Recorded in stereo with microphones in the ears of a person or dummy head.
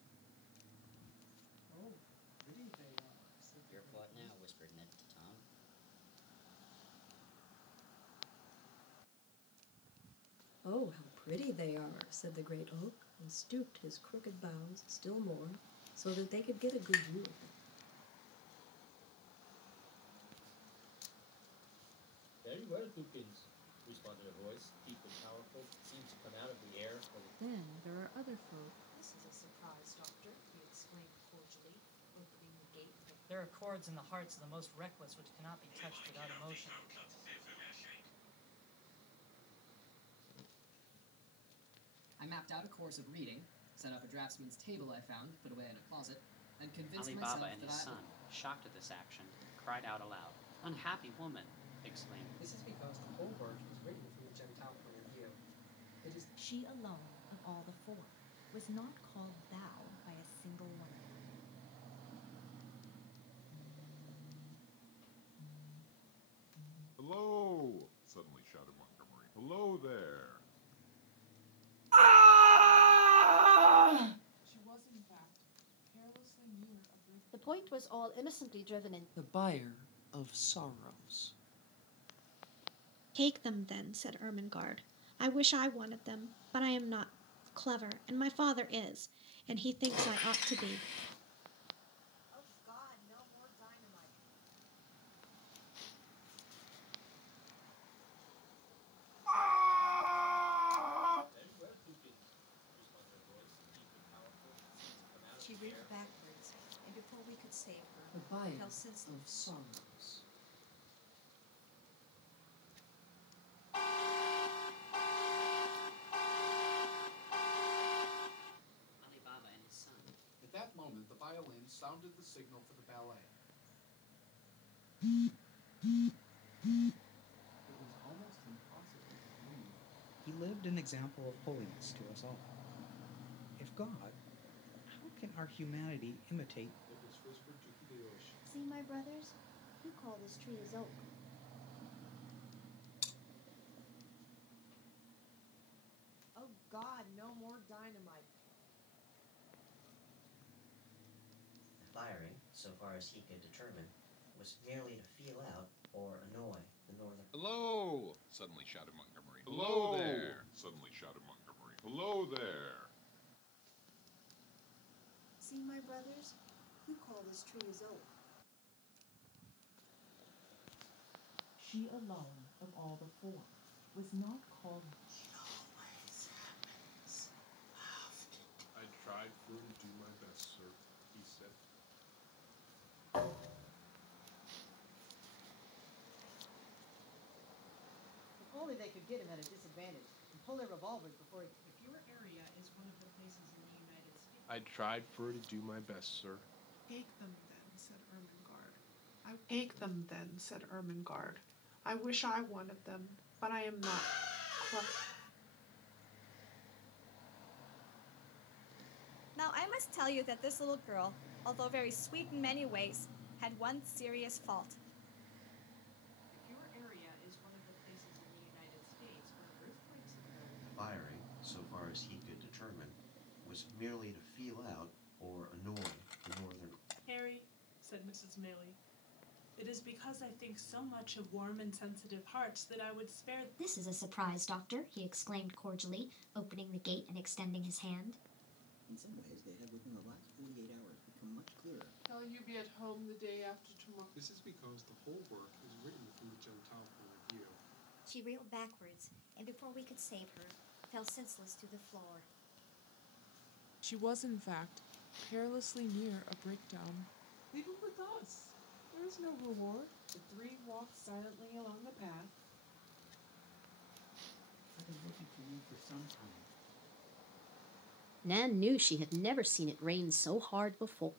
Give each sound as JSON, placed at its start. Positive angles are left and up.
{"t": 1.7, "sound": "a woman speaking", "side_deg": 55, "distance_m": 8.5}
{"t": 3.7, "sound": "a man speaking", "side_deg": 35, "distance_m": 3.0}
{"t": 10.6, "sound": "a woman speaking", "side_deg": 80, "distance_m": 1.7}
{"t": 16.9, "sound": "tapping", "side_deg": 65, "distance_m": 1.0}
{"t": 22.4, "sound": "a man speaking", "side_deg": 25, "distance_m": 5.5}
{"t": 27.4, "sound": "a woman speaking", "side_deg": -70, "distance_m": 0.6}
{"t": 28.9, "sound": "a woman speaking", "side_deg": 55, "distance_m": 5.0}
{"t": 33.3, "sound": "a man speaking", "side_deg": 0, "distance_m": 1.8}
{"t": 35.7, "sound": "whispering", "side_deg": 45, "distance_m": 7.5}
{"t": 42.2, "sound": "a man speaking", "side_deg": -85, "distance_m": 1.7}
{"t": 47.0, "sound": "a man speaking", "side_deg": 0, "distance_m": 1.5}
{"t": 52.4, "sound": "a man speaking", "side_deg": 65, "distance_m": 5.5}
{"t": 56.4, "sound": "a woman speaking", "side_deg": 60, "distance_m": 1.3}
{"t": 63.3, "sound": "a phone buzzing", "side_deg": 60, "distance_m": 6.5}
{"t": 67.0, "sound": "a man speaking", "side_deg": 75, "distance_m": 0.7}
{"t": 71.9, "sound": "a scream", "side_deg": -35, "distance_m": 1.2}
{"t": 74.5, "sound": "a woman speaking", "side_deg": 45, "distance_m": 8.0}
{"t": 77.3, "sound": "a woman speaking", "side_deg": 25, "distance_m": 0.8}
{"t": 79.2, "sound": "a woman speaking", "side_deg": 40, "distance_m": 0.8}
{"t": 83.2, "sound": "a woman speaking", "side_deg": -30, "distance_m": 0.7}
{"t": 89.8, "sound": "a squeak", "side_deg": 70, "distance_m": 3.5}
{"t": 92.3, "sound": "a woman speaking", "side_deg": 60, "distance_m": 6.5}
{"t": 99.3, "sound": "a scream", "side_deg": -5, "distance_m": 2.0}
{"t": 101.3, "sound": "a man speaking", "side_deg": 40, "distance_m": 7.5}
{"t": 105.4, "sound": "a woman speaking", "side_deg": 75, "distance_m": 2.5}
{"t": 108.1, "sound": "a woman speaking", "side_deg": 75, "distance_m": 2.5}
{"t": 113.7, "sound": "a buzzer", "side_deg": 35, "distance_m": 2.5}
{"t": 119.0, "sound": "a man speaking", "side_deg": 50, "distance_m": 2.5}
{"t": 120.4, "sound": "a man speaking", "side_deg": 35, "distance_m": 4.0}
{"t": 125.0, "sound": "a phone buzzing", "side_deg": 60, "distance_m": 1.1}
{"t": 127.7, "sound": "a man speaking", "side_deg": 75, "distance_m": 4.5}
{"t": 130.3, "sound": "a man speaking", "side_deg": 35, "distance_m": 1.0}
{"t": 136.8, "sound": "a man speaking", "side_deg": 30, "distance_m": 3.5}
{"t": 138.4, "sound": "a woman speaking", "side_deg": 10, "distance_m": 1.6}
{"t": 143.0, "sound": "chewing", "side_deg": 35, "distance_m": 3.0}
{"t": 146.3, "sound": "a woman speaking", "side_deg": 15, "distance_m": 1.3}
{"t": 151.8, "sound": "a man speaking", "side_deg": 50, "distance_m": 5.5}
{"t": 157.3, "sound": "a man speaking", "side_deg": 10, "distance_m": 0.9}
{"t": 159.5, "sound": "a man speaking", "side_deg": -5, "distance_m": 1.3}
{"t": 165.4, "sound": "a woman speaking", "side_deg": 85, "distance_m": 3.5}
{"t": 171.6, "sound": "a woman speaking", "side_deg": 40, "distance_m": 1.9}
{"t": 175.1, "sound": "whispering", "side_deg": 25, "distance_m": 6.5}
{"t": 178.7, "sound": "a man speaking", "side_deg": 60, "distance_m": 2.5}
{"t": 183.1, "sound": "a thud", "side_deg": 40, "distance_m": 5.0}
{"t": 188.4, "sound": "a man speaking", "side_deg": 5, "distance_m": 1.5}
{"t": 191.6, "sound": "a woman speaking", "side_deg": 60, "distance_m": 8.0}
{"t": 194.5, "sound": "a man speaking", "side_deg": 10, "distance_m": 0.7}
{"t": 196.9, "sound": "a woman speaking", "side_deg": 70, "distance_m": 2.5}
{"t": 199.5, "sound": "a woman speaking", "side_deg": 5, "distance_m": 1.8}
{"t": 203.8, "sound": "a squeak", "side_deg": 80, "distance_m": 1.2}
{"t": 209.4, "sound": "a woman speaking", "side_deg": 50, "distance_m": 0.7}
{"t": 216.3, "sound": "a woman speaking", "side_deg": 20, "distance_m": 4.0}
{"t": 220.6, "sound": "a man speaking", "side_deg": 25, "distance_m": 4.5}
{"t": 225.8, "sound": "crumpling", "side_deg": 25, "distance_m": 1.7}
{"t": 227.1, "sound": "a woman speaking", "side_deg": 80, "distance_m": 3.0}
{"t": 233.6, "sound": "a woman speaking", "side_deg": 0, "distance_m": 2.0}
{"t": 238.9, "sound": "a man speaking", "side_deg": -65, "distance_m": 1.5}
{"t": 242.1, "sound": "a woman speaking", "side_deg": 55, "distance_m": 3.5}
{"t": 244.2, "sound": "a man speaking", "side_deg": -65, "distance_m": 1.7}
{"t": 248.1, "sound": "a woman speaking", "side_deg": 50, "distance_m": 1.6}
{"t": 253.8, "sound": "a woman speaking", "side_deg": 65, "distance_m": 0.5}
{"t": 257.5, "sound": "a woman speaking", "side_deg": 80, "distance_m": 0.9}
{"t": 260.1, "sound": "a woman speaking", "side_deg": 30, "distance_m": 3.0}
{"t": 264.8, "sound": "a man speaking", "side_deg": 30, "distance_m": 7.5}
{"t": 268.2, "sound": "a woman speaking", "side_deg": -10, "distance_m": 0.5}